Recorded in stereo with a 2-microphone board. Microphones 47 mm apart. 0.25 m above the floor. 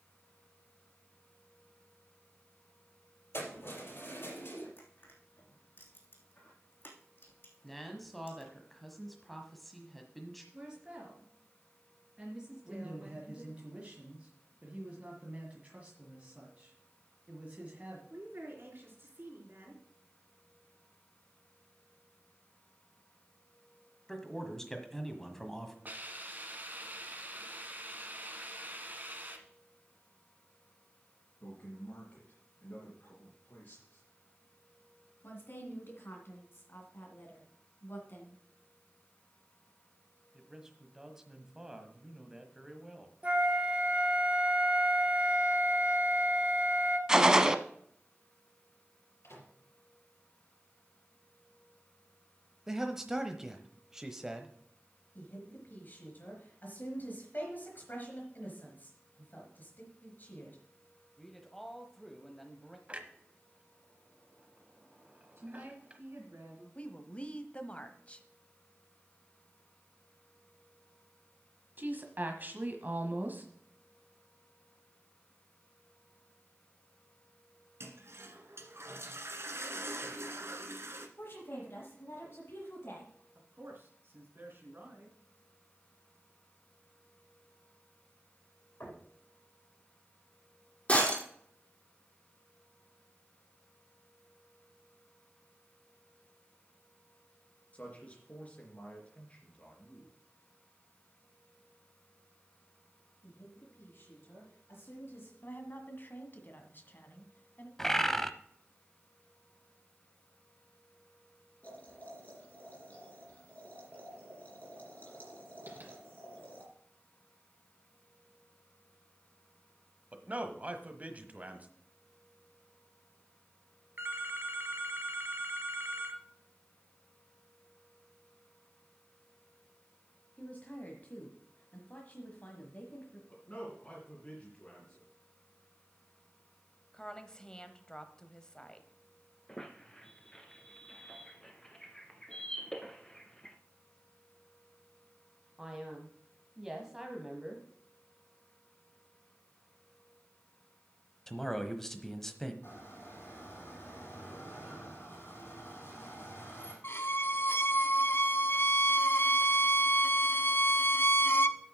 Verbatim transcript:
Nan saw that her cousin's prophecy had been true. Where's Belle? And Missus Dale Wyndham had his intuitions, but he was not the man to trust them as such. It was his habit. Were you very anxious to see me, then? Strict orders kept anyone from offering. Oaken Market and other public places. Once they knew the contents of that letter, what then? It rescued Dodson and Fogg. You know that very well. They haven't started yet, she said. He hid the pea shooter, assumed his famous expression of innocence, and felt distinctly cheered. Read it all through and then bring... Tonight he had read, "We will lead the march." She's actually almost... Fortune favored us and that it was a beautiful day. Of course, since there she rides. Such as forcing my attentions on you. He hid the pea shooter, assumed his... But I have not been trained to get out of his chatting, and... But no, I forbid you to answer. He was tired, too, and thought she would find a vacant room. But no, I forbid you to answer. Carling's hand dropped to his side. I am. Yes, I remember. Tomorrow he was to be in Spain.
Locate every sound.
3.3 s keys jangling: 60° left (ahead or behind), 5 m
4.8 s crushing: 50° left (ahead or behind), 3 m
7.6 s a woman speaking: centre (ahead or behind), 1.3 m
10.5 s a woman speaking: 15° right (ahead or behind), 3 m
12.7 s a man speaking: 30° right (ahead or behind), 2.0 m
18.1 s a woman speaking: 60° right (ahead or behind), 4 m
24.1 s a man speaking: 5° left (ahead or behind), 1.7 m
25.9 s a hiss: 40° right (ahead or behind), 1.5 m
31.4 s a man speaking: 50° left (ahead or behind), 3 m
35.2 s a woman speaking: 55° left (ahead or behind), 3 m
40.3 s a man speaking: 10° right (ahead or behind), 1.6 m
43.2 s a flute: 25° right (ahead or behind), 1.2 m
47.1 s a gunshot: 15° right (ahead or behind), 0.7 m
49.2 s a microwave: 70° left (ahead or behind), 4.5 m
52.7 s a man speaking: 10° right (ahead or behind), 1.0 m
55.1 s a woman speaking: 45° left (ahead or behind), 4 m
61.2 s a man speaking: 5° left (ahead or behind), 1.0 m
62.9 s a clunk: 30° right (ahead or behind), 1.1 m
65.4 s a woman speaking: 65° right (ahead or behind), 4 m
66.8 s a woman speaking: 25° left (ahead or behind), 1.1 m
71.8 s a woman speaking: 45° right (ahead or behind), 1.2 m
77.8 s a toilet flushing: 70° right (ahead or behind), 1.3 m
81.2 s a woman speaking: 55° left (ahead or behind), 5 m
83.3 s a man speaking: 60° right (ahead or behind), 3 m
88.8 s knocking: 65° left (ahead or behind), 5.5 m
90.9 s breaking glass: 30° left (ahead or behind), 2.5 m
97.7 s a man speaking: 30° left (ahead or behind), 3 m
103.2 s a woman speaking: 65° left (ahead or behind), 5.5 m
105.4 s a woman speaking: 45° left (ahead or behind), 1.8 m
107.8 s a bird: 5° left (ahead or behind), 0.7 m
111.6 s boiling: 40° left (ahead or behind), 3 m
115.7 s tapping: 45° right (ahead or behind), 4 m
120.1 s a man speaking: 35° right (ahead or behind), 1.2 m
124.0 s a phone ringing: 50° right (ahead or behind), 1.2 m
130.4 s a woman speaking: 35° left (ahead or behind), 1.6 m
133.3 s a man speaking: 35° left (ahead or behind), 3 m
136.9 s a woman speaking: 15° left (ahead or behind), 0.9 m
139.5 s a squeak: 10° left (ahead or behind), 1.1 m
145.6 s a man speaking: 15° right (ahead or behind), 1.2 m
151.3 s a man speaking: 10° left (ahead or behind), 1.1 m
152.6 s a squeak: 60° left (ahead or behind), 5.5 m
156.8 s a violin: 60° left (ahead or behind), 0.7 m